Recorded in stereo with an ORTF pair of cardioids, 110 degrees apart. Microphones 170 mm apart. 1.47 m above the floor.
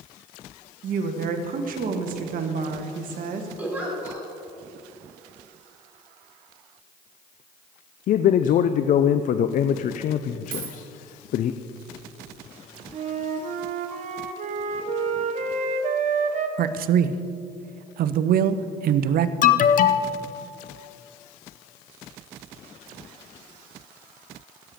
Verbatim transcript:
"You were very punctual, Mister Dunbar," he said. He had been exhorted to go in for the amateur championships, but he... Part three of The Will and Direct.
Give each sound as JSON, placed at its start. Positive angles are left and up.
{"t": 0.8, "sound": "a woman speaking", "azimuth_deg": -55, "distance_m": 1.3}
{"t": 3.6, "sound": "a giggle", "azimuth_deg": -10, "distance_m": 4.5}
{"t": 8.1, "sound": "a man speaking", "azimuth_deg": 50, "distance_m": 0.5}
{"t": 10.5, "sound": "a dropped coin", "azimuth_deg": -70, "distance_m": 4.5}
{"t": 12.9, "sound": "a flute", "azimuth_deg": -45, "distance_m": 1.2}
{"t": 16.6, "sound": "a man speaking", "azimuth_deg": -65, "distance_m": 0.7}
{"t": 19.4, "sound": "an alarm", "azimuth_deg": 50, "distance_m": 0.7}